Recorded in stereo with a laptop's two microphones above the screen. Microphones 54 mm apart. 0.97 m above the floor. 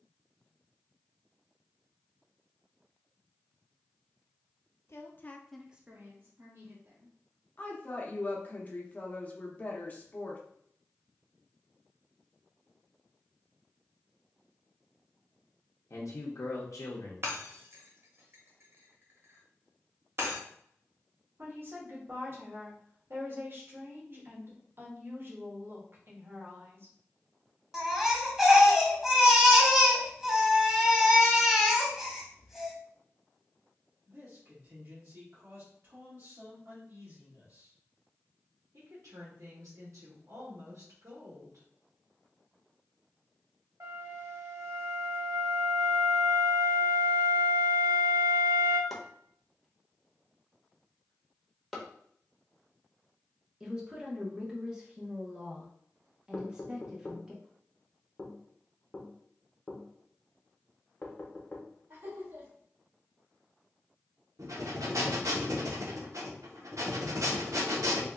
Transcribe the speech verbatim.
I thought you up-country fellows were better sport. And two girl children. When he said goodbye to her, there was a strange and unusual look in her eyes. This contingency caused Tom some uneasiness. He could turn things into almost gold. It was put under rigorous funeral law and inspected from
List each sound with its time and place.
4.9 s a woman speaking: 55° left (ahead or behind), 0.9 m; by 7.1 s 60° right (ahead or behind), 2 m
7.6 s a woman speaking: 30° left (ahead or behind), 1.0 m
15.9 s a man speaking: 70° left (ahead or behind), 0.6 m
17.2 s breaking glass: 50° right (ahead or behind), 0.8 m
21.4 s a woman speaking: 45° right (ahead or behind), 1.5 m
27.7 s a baby crying: 10° right (ahead or behind), 1.2 m
34.1 s a man speaking: 50° right (ahead or behind), 1.7 m
38.7 s a woman speaking: 75° right (ahead or behind), 1.9 m
43.8 s a flute: 75° right (ahead or behind), 1.2 m
48.9 s chopping: 5° left (ahead or behind), 1.1 m
53.6 s a woman speaking: 15° right (ahead or behind), 0.8 m
56.3 s knocking: 30° left (ahead or behind), 0.9 m
61.9 s laughter: 50° right (ahead or behind), 1.9 m
64.4 s breathing: 75° right (ahead or behind), 0.8 m